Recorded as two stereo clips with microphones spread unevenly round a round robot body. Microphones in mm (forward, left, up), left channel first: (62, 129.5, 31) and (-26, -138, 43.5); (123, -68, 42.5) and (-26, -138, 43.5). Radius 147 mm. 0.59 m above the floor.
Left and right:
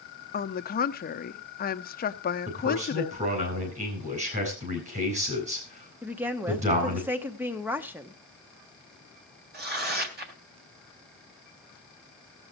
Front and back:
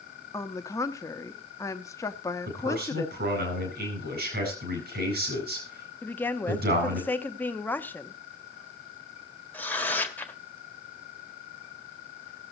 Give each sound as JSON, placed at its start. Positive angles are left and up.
{"t": 0.3, "sound": "a woman speaking", "azimuth_deg": 80, "distance_m": 0.7}
{"t": 2.5, "sound": "a man speaking", "azimuth_deg": -170, "distance_m": 4.0}
{"t": 6.0, "sound": "a woman speaking", "azimuth_deg": -30, "distance_m": 1.0}
{"t": 9.5, "sound": "tearing paper", "azimuth_deg": -55, "distance_m": 1.8}